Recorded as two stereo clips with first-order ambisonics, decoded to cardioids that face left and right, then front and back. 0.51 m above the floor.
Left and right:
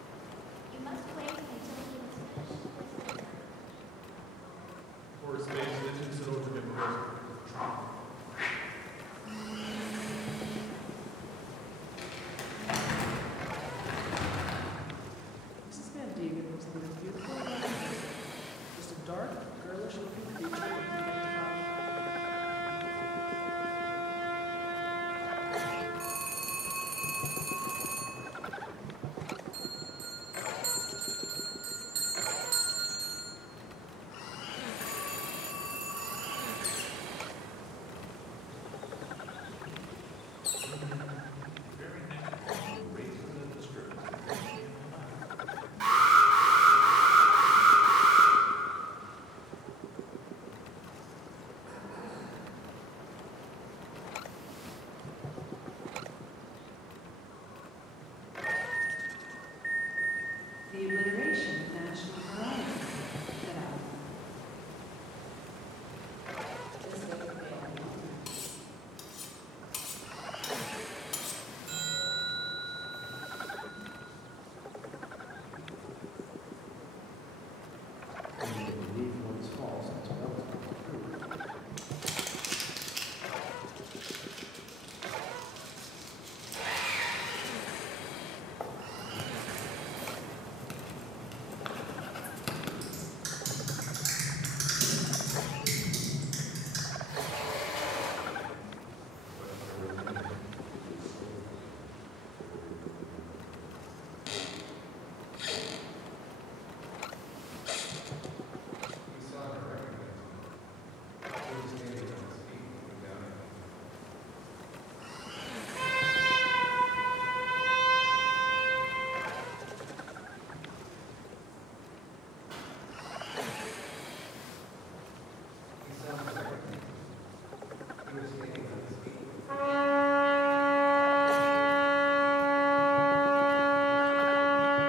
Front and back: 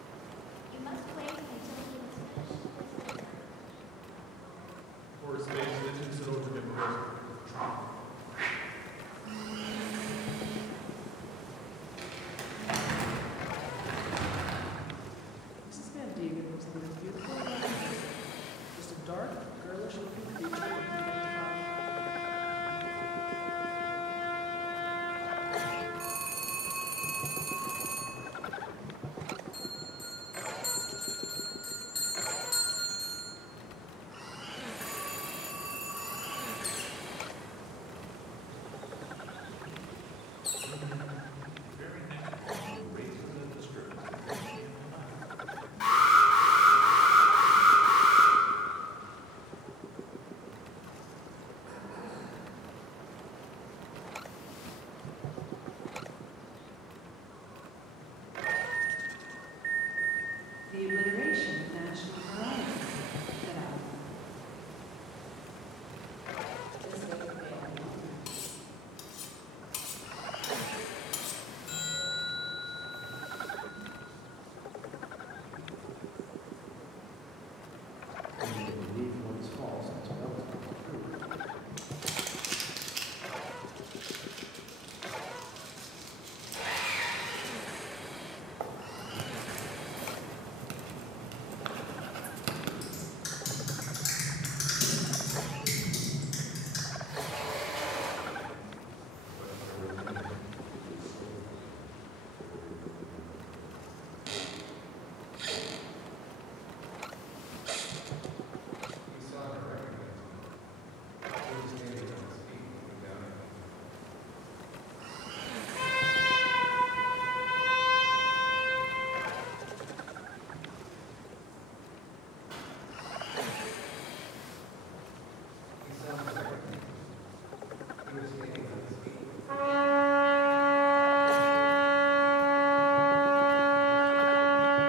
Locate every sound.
0.7 s a woman speaking: straight ahead, 1.3 m; by 4.7 s 140° right, 3.5 m
5.2 s a man speaking: 130° right, 1.4 m
6.7 s a whoosh: 150° left, 0.7 m
9.2 s a phone buzzing: 165° left, 1.0 m
12.0 s crumpling: 140° left, 1.2 m
15.7 s a woman speaking: 25° left, 0.7 m
20.5 s a trumpet: 55° right, 0.9 m
26.0 s a phone ringing: 140° right, 0.8 m
29.5 s a bell: 85° right, 3 m
34.8 s a phone ringing: 100° right, 2.5 m
36.6 s a bird: 65° left, 1.0 m
40.6 s a man speaking: straight behind, 1.3 m
45.8 s an alarm: 55° right, 2.5 m
51.7 s throat clearing: 145° right, 1.6 m
58.4 s an alarm: 175° right, 0.7 m
60.7 s a woman speaking: 170° left, 0.9 m
66.8 s a woman speaking: 125° right, 2.5 m
68.3 s cutlery clinking: 30° left, 1.0 m
71.7 s a bell: 40° right, 2.5 m
78.4 s a man speaking: 125° left, 1.0 m
81.8 s crumpling: 155° right, 0.9 m
86.5 s sawing: 125° right, 3 m
88.6 s writing: 175° left, 0.6 m
92.8 s typing on a keyboard: 60° right, 2 m
97.1 s a sliding door: 110° left, 2 m
99.3 s a man speaking: 135° right, 3 m
104.3 s a squeak: 130° left, 0.6 m
109.1 s a man speaking: straight behind, 2.5 m
115.8 s a trumpet: 35° right, 1.5 m
122.5 s a pop: 150° right, 1.9 m
125.8 s a man speaking: 130° right, 2.5 m
129.5 s a trumpet: 170° right, 1.6 m